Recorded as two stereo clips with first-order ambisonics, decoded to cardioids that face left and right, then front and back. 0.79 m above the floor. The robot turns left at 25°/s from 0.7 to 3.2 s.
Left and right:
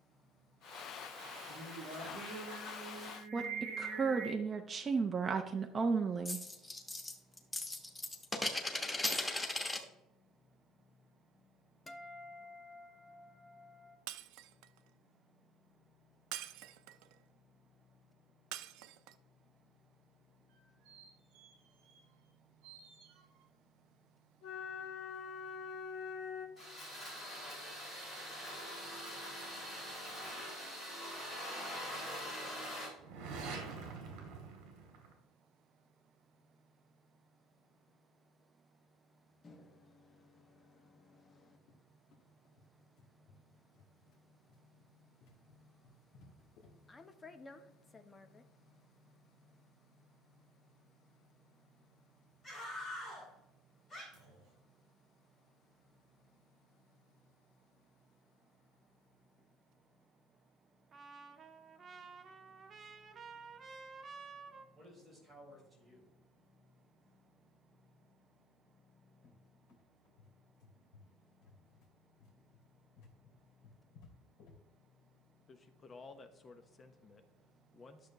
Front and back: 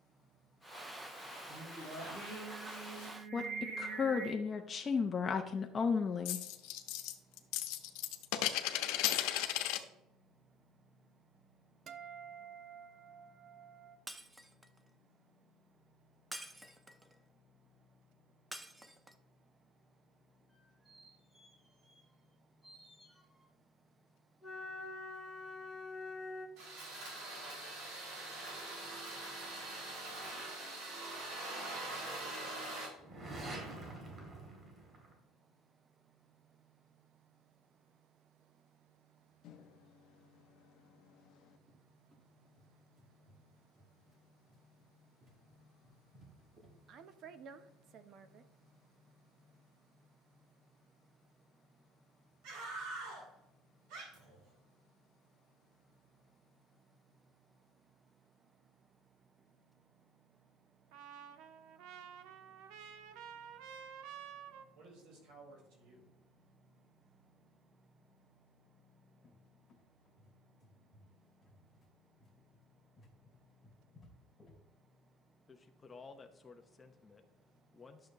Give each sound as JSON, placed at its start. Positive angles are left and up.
{"t": 1.5, "sound": "singing", "azimuth_deg": -100, "distance_m": 4.5}
{"t": 3.3, "sound": "a woman speaking", "azimuth_deg": -45, "distance_m": 0.5}
{"t": 6.2, "sound": "a dropped coin", "azimuth_deg": 10, "distance_m": 0.9}
{"t": 11.9, "sound": "a guitar", "azimuth_deg": 165, "distance_m": 0.5}
{"t": 14.1, "sound": "breaking glass", "azimuth_deg": -95, "distance_m": 0.5}
{"t": 20.5, "sound": "a squeak", "azimuth_deg": -100, "distance_m": 1.8}
{"t": 24.4, "sound": "a flute", "azimuth_deg": 95, "distance_m": 2.5}
{"t": 26.6, "sound": "sawing", "azimuth_deg": 175, "distance_m": 5.0}
{"t": 33.0, "sound": "a whoosh", "azimuth_deg": -120, "distance_m": 2.5}
{"t": 39.4, "sound": "a microwave", "azimuth_deg": 25, "distance_m": 0.8}
{"t": 41.7, "sound": "a cupboard door", "azimuth_deg": 115, "distance_m": 1.9}
{"t": 46.9, "sound": "a woman speaking", "azimuth_deg": 160, "distance_m": 0.6}
{"t": 52.4, "sound": "a scream", "azimuth_deg": 160, "distance_m": 3.5}
{"t": 54.1, "sound": "a clunk", "azimuth_deg": -130, "distance_m": 4.5}
{"t": 60.9, "sound": "a trumpet", "azimuth_deg": -160, "distance_m": 0.7}
{"t": 64.8, "sound": "a man speaking", "azimuth_deg": -170, "distance_m": 4.0}
{"t": 69.2, "sound": "a cupboard door", "azimuth_deg": 85, "distance_m": 2.5}
{"t": 75.5, "sound": "a man speaking", "azimuth_deg": 55, "distance_m": 0.7}